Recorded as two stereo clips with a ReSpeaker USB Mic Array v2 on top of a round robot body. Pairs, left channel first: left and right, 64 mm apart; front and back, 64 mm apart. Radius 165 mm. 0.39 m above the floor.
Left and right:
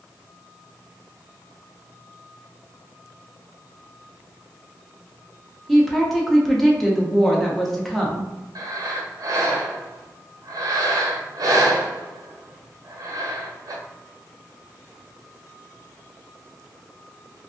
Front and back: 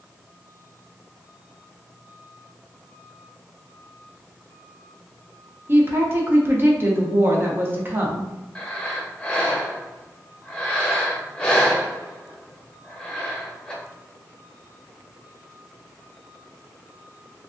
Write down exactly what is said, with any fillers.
He practically predicted the war that was to come.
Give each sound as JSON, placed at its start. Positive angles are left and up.
{"t": 5.7, "sound": "a woman speaking", "azimuth_deg": 175, "distance_m": 1.0}
{"t": 8.6, "sound": "breathing", "azimuth_deg": -75, "distance_m": 0.8}